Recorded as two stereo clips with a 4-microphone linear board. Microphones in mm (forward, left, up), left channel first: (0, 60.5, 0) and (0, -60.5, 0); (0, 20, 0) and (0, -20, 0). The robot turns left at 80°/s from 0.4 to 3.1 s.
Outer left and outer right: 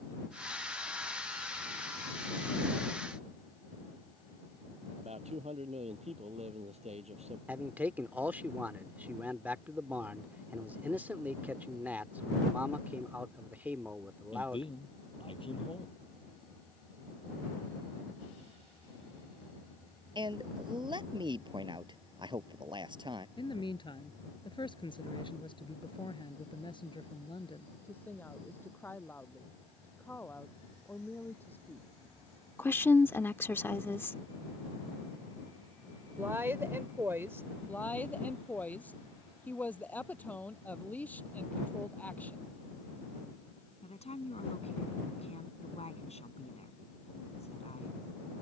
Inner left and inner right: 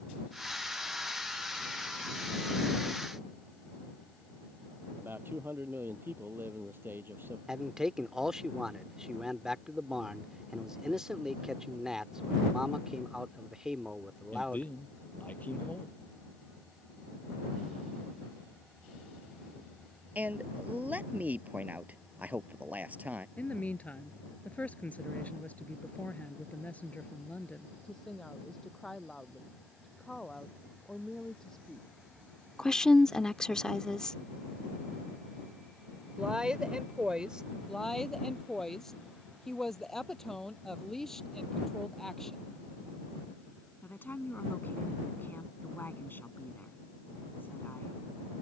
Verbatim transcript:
About two hundred million people live in the stage of... Having taken all she wanted, she ran back to the barn and was innocently catching gnats when her mama came out of the haymow with a loud... I came home. And let me point out, I hope for the last time... In the meantime, the first consideration was to be beforehand with the messenger from London. To sing out is to cry loudly, to call out, or merely to speak. Questions and exercises. Blithe and poised, blithe and poised, he was the epitome of leashed and controlled action. By the time you are located in the camp, the wagon shall be there, said I.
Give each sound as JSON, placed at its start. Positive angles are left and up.
{"t": 5.0, "sound": "a man speaking", "side_deg": -65}
{"t": 7.5, "sound": "a man speaking", "side_deg": -15}
{"t": 14.3, "sound": "a man speaking", "side_deg": 45}
{"t": 20.1, "sound": "a man speaking", "side_deg": -40}
{"t": 23.4, "sound": "a woman speaking", "side_deg": 40}
{"t": 27.8, "sound": "a woman speaking", "side_deg": 15}
{"t": 32.6, "sound": "a woman speaking", "side_deg": 20}
{"t": 36.2, "sound": "a woman speaking", "side_deg": -20}
{"t": 37.7, "sound": "a woman speaking", "side_deg": 15}
{"t": 43.8, "sound": "a woman speaking", "side_deg": 65}